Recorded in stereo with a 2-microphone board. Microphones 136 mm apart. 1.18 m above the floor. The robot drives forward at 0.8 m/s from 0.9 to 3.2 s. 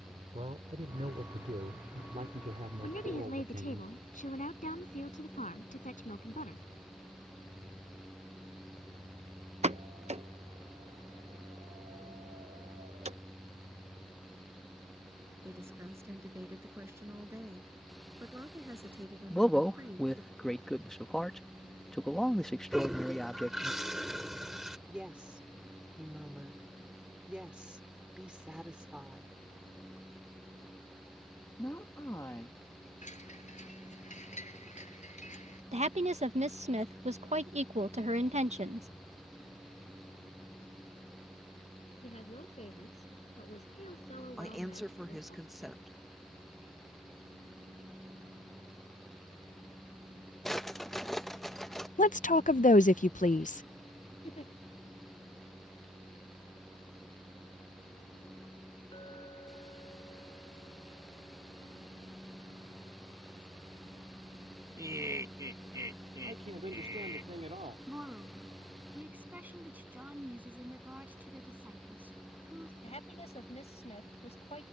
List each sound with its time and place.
0.3 s a man speaking: 55° right (ahead or behind); by 3.8 s 80° right
2.8 s a woman speaking: 75° left (ahead or behind)
9.6 s a pop: 60° right (ahead or behind)
15.4 s a woman speaking: 20° right (ahead or behind)
19.3 s a man speaking: 5° left (ahead or behind)
22.7 s a toilet flushing: 5° right (ahead or behind)
24.9 s a woman speaking: 10° right (ahead or behind)
31.6 s a woman speaking: 20° left (ahead or behind)
33.0 s a chime: 65° left (ahead or behind)
35.7 s a woman speaking: 60° right (ahead or behind)
42.0 s a woman speaking: 60° left (ahead or behind)
44.4 s a woman speaking: 5° right (ahead or behind)
50.5 s a drawer: 5° left (ahead or behind)
52.0 s a woman speaking: 80° left
54.2 s a giggle: 55° left (ahead or behind)
58.9 s a clink: 40° left (ahead or behind)
64.8 s laughter: 25° right (ahead or behind)
66.2 s a man speaking: 65° right (ahead or behind)
67.9 s a woman speaking: 10° right (ahead or behind)
72.8 s a woman speaking: 55° left (ahead or behind)